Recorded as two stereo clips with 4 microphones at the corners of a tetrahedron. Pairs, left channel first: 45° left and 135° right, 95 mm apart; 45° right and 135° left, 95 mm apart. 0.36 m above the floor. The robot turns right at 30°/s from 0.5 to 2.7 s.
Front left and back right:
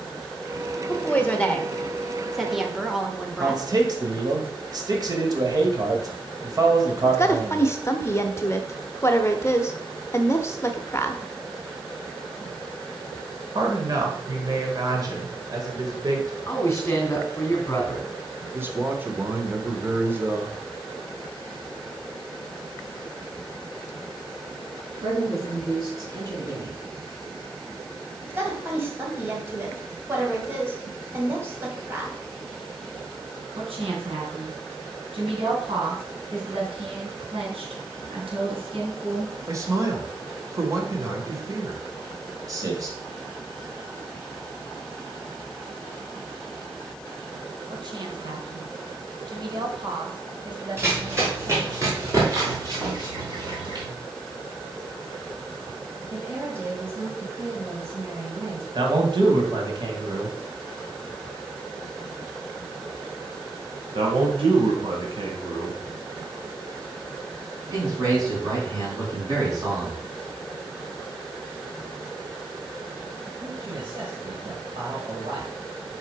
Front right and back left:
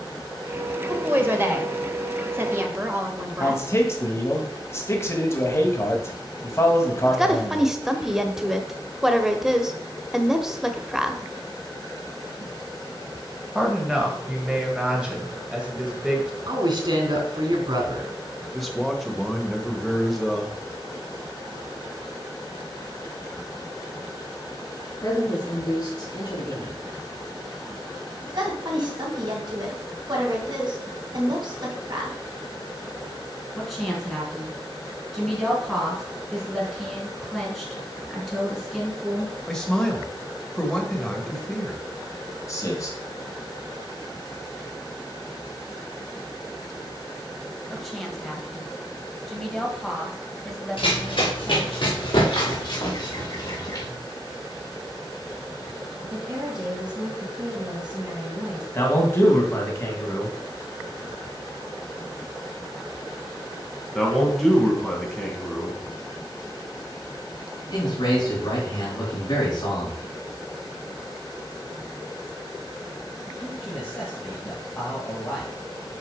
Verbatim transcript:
What boys are they? Said the Emperor, all in one breath. Hans takes the needle, sticks it into a hay cart, and follows the cart. It's got a funny stumpy end to it, whatever it is, and lifts like a trap. Hard enough, you may imagine, as it is big. Always stand up for your brother. This watch of mine never varies up. Further hissing boosts enter the game. It's got a funny stumpy end to it, whatever it is, and lifts like a trap. What chance have we? Jimmy Delpaw, his left hand clenched until the skin full. I smile. For what can I be feared? Six. What chance have we? Jimmy Delpaw, his left hand clenched. The Airedale is not the king of the Sumerian. That won't do, replied the kangaroo. That won't do, replied the kangaroo. Kings raised his right hand, looking very solemn. To necessity, the plow or right.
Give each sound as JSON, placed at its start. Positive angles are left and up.
{"t": 0.9, "sound": "a woman speaking", "azimuth_deg": 95, "distance_m": 1.1}
{"t": 3.4, "sound": "a man speaking", "azimuth_deg": -100, "distance_m": 1.6}
{"t": 7.1, "sound": "a woman speaking", "azimuth_deg": 55, "distance_m": 0.9}
{"t": 13.6, "sound": "a woman speaking", "azimuth_deg": -150, "distance_m": 1.7}
{"t": 16.5, "sound": "a woman speaking", "azimuth_deg": 105, "distance_m": 2.5}
{"t": 18.5, "sound": "a man speaking", "azimuth_deg": -135, "distance_m": 0.9}
{"t": 25.0, "sound": "a woman speaking", "azimuth_deg": -95, "distance_m": 5.0}
{"t": 28.2, "sound": "a woman speaking", "azimuth_deg": 165, "distance_m": 2.5}
{"t": 33.5, "sound": "a woman speaking", "azimuth_deg": -135, "distance_m": 3.0}
{"t": 39.5, "sound": "a man speaking", "azimuth_deg": -125, "distance_m": 1.6}
{"t": 42.5, "sound": "a man speaking", "azimuth_deg": -95, "distance_m": 2.5}
{"t": 47.7, "sound": "a woman speaking", "azimuth_deg": -135, "distance_m": 1.8}
{"t": 50.8, "sound": "running footsteps", "azimuth_deg": -70, "distance_m": 4.5}
{"t": 56.1, "sound": "a woman speaking", "azimuth_deg": 165, "distance_m": 3.0}
{"t": 58.8, "sound": "a man speaking", "azimuth_deg": -110, "distance_m": 2.5}
{"t": 64.0, "sound": "a man speaking", "azimuth_deg": -135, "distance_m": 2.5}
{"t": 67.7, "sound": "a man speaking", "azimuth_deg": -90, "distance_m": 4.5}
{"t": 73.4, "sound": "a man speaking", "azimuth_deg": -115, "distance_m": 2.0}